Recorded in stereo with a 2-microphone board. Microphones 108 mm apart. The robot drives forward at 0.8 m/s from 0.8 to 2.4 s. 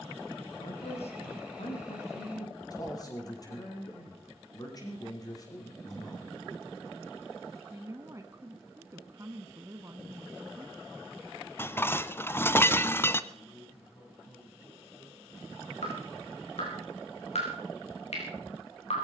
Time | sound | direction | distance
0.6 | a man speaking | 65° left (ahead or behind) | 6.5 m
2.6 | a man speaking | 35° left (ahead or behind) | 6 m
7.7 | a woman speaking | 30° right (ahead or behind) | 1.2 m
11.6 | dishes clattering | 20° left (ahead or behind) | 0.7 m
13.3 | a man speaking | 50° left (ahead or behind) | 7.5 m
15.8 | dripping | 70° left (ahead or behind) | 6 m